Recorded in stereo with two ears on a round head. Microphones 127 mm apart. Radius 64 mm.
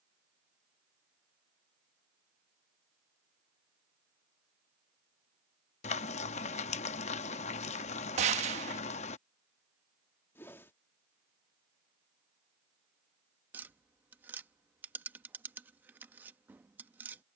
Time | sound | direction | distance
5.8 | frying | 50° left (ahead or behind) | ?
8.2 | a gunshot | 50° right (ahead or behind) | ?
10.3 | a whoosh | 15° left (ahead or behind) | ?
13.5 | tapping | 10° right (ahead or behind) | ?